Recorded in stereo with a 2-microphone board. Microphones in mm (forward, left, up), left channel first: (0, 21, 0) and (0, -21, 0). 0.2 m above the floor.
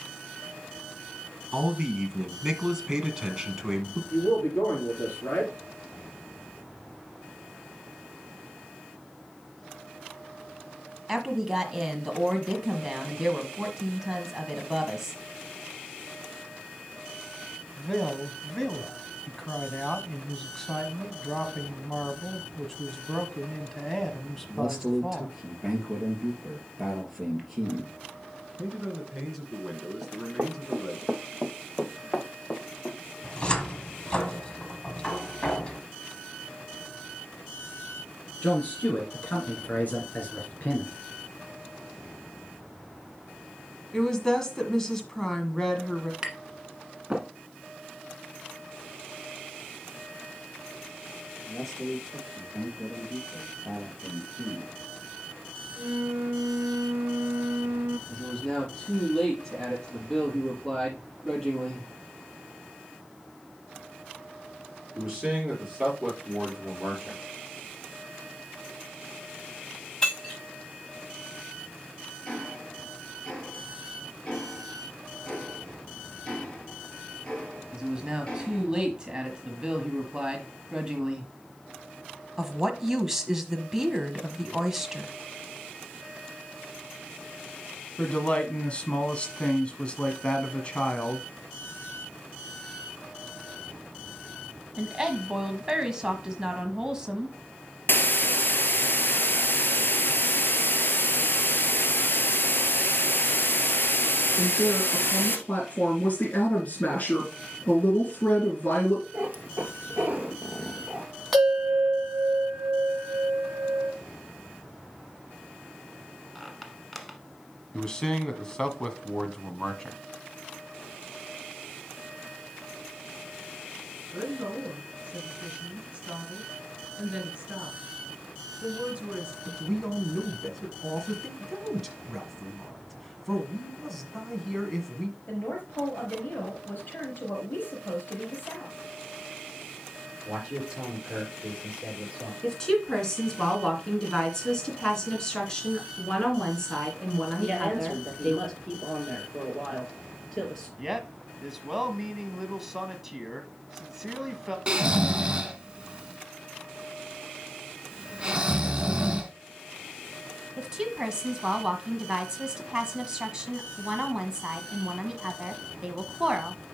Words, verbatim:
All the evening, Nicholas paid attention to him. You will be going with us, right? After we got in, the ore did come down, and there were fourteen tons of it above us. Vil, Villa, he cried out in his excitement, dropping the marble, which was broken into atoms by the fall. Banquet and Buper, battle-famed Kiev. Painted on the panes of the window is the remains of the legend. John Stewart accompanied Fraser as lieutenant. It was thus that Missus Prime read her... Re Westerly took the banquet and Buper, battle from Kiev. As it was now too late to add it to the bill, he replied, grudgingly. He was saying that the southwest wards were marching. As it was now too late to add it to the bill, he replied, grudgingly. Of what use is the beard of the oyster? Her delight in the smallest things was like that of a child. An egg boiled very soft is not unwholesome. And there, upon the platform, was the atom smasher, a little thread of violet... He was saying that the southwest wards were marching. Very low, said the fisherman, startled, and then it stopped. The words were as if we all knew better off if they don't, Ralph remarked. For we must die here if we... The north pole of the needle was turned to what we supposed to be the south. Watch your tongue, Kirk, Jason said with soft. If two persons while walking divide so as to pass an obstruction, one on one side and one on the other, answered that they must keep on there for a while, till the... Yet, this well-meaning little sonneteer sincerely felt... If two persons while walking divide so as to pass an obstruction, one on one side and one on the other, they will quarrel.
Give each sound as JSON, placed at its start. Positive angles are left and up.
{"t": 1.5, "sound": "a man speaking", "side_deg": -15, "distance_m": 1.5}
{"t": 4.1, "sound": "a man speaking", "side_deg": 60, "distance_m": 3.5}
{"t": 11.1, "sound": "a woman speaking", "side_deg": -10, "distance_m": 1.5}
{"t": 17.8, "sound": "a man speaking", "side_deg": 10, "distance_m": 1.1}
{"t": 24.5, "sound": "a man speaking", "side_deg": -5, "distance_m": 3.0}
{"t": 28.6, "sound": "a man speaking", "side_deg": 5, "distance_m": 2.5}
{"t": 30.0, "sound": "running footsteps", "side_deg": -75, "distance_m": 1.3}
{"t": 33.2, "sound": "a cupboard door", "side_deg": 25, "distance_m": 1.2}
{"t": 38.4, "sound": "a man speaking", "side_deg": 50, "distance_m": 2.0}
{"t": 43.9, "sound": "a woman speaking", "side_deg": 15, "distance_m": 1.5}
{"t": 46.2, "sound": "tapping", "side_deg": -15, "distance_m": 1.4}
{"t": 51.5, "sound": "a man speaking", "side_deg": -5, "distance_m": 4.0}
{"t": 55.8, "sound": "a flute", "side_deg": -85, "distance_m": 0.7}
{"t": 58.1, "sound": "a man speaking", "side_deg": 0, "distance_m": 5.0}
{"t": 65.0, "sound": "a man speaking", "side_deg": -10, "distance_m": 5.0}
{"t": 70.0, "sound": "breaking glass", "side_deg": 15, "distance_m": 6.0}
{"t": 72.2, "sound": "ticking", "side_deg": 20, "distance_m": 3.5}
{"t": 77.7, "sound": "a man speaking", "side_deg": -20, "distance_m": 1.6}
{"t": 82.4, "sound": "a woman speaking", "side_deg": -10, "distance_m": 1.1}
{"t": 88.0, "sound": "a man speaking", "side_deg": 30, "distance_m": 1.3}
{"t": 94.8, "sound": "a woman speaking", "side_deg": -15, "distance_m": 1.4}
{"t": 97.9, "sound": "a hiss", "side_deg": 65, "distance_m": 1.2}
{"t": 104.4, "sound": "a woman speaking", "side_deg": 40, "distance_m": 2.5}
{"t": 109.1, "sound": "a cat meowing", "side_deg": -35, "distance_m": 1.3}
{"t": 111.3, "sound": "a bell", "side_deg": -5, "distance_m": 1.4}
{"t": 116.3, "sound": "a squeak", "side_deg": 0, "distance_m": 0.9}
{"t": 117.7, "sound": "a man speaking", "side_deg": 20, "distance_m": 1.3}
{"t": 124.1, "sound": "a woman speaking", "side_deg": -25, "distance_m": 1.9}
{"t": 129.4, "sound": "a man speaking", "side_deg": 5, "distance_m": 1.7}
{"t": 135.3, "sound": "a woman speaking", "side_deg": 50, "distance_m": 4.0}
{"t": 140.2, "sound": "a man speaking", "side_deg": -20, "distance_m": 5.0}
{"t": 142.4, "sound": "a woman speaking", "side_deg": 20, "distance_m": 3.0}
{"t": 147.4, "sound": "a woman speaking", "side_deg": 5, "distance_m": 5.0}
{"t": 150.8, "sound": "a man speaking", "side_deg": -10, "distance_m": 1.1}
{"t": 154.7, "sound": "snoring", "side_deg": -25, "distance_m": 0.8}
{"t": 160.6, "sound": "a woman speaking", "side_deg": -20, "distance_m": 1.2}